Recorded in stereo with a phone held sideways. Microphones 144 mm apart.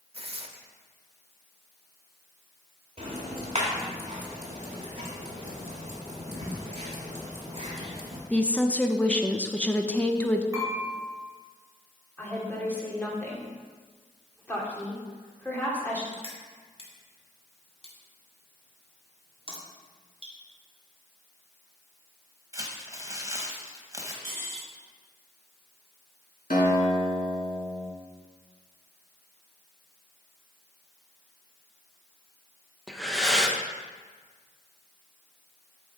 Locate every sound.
0.1 s tearing paper: 40° right (ahead or behind), 0.8 m
3.0 s ticking: 45° right (ahead or behind), 1.9 m
8.3 s a woman speaking: 10° left (ahead or behind), 0.6 m
10.5 s dishes clattering: 25° right (ahead or behind), 2.5 m
12.2 s a woman speaking: 10° left (ahead or behind), 2 m
16.1 s crushing: 40° left (ahead or behind), 1.9 m
22.5 s crumpling: 25° right (ahead or behind), 1.3 m
24.2 s cutlery clinking: 45° right (ahead or behind), 2 m
26.5 s a guitar: 80° left, 3 m
32.9 s breathing: 5° left (ahead or behind), 0.8 m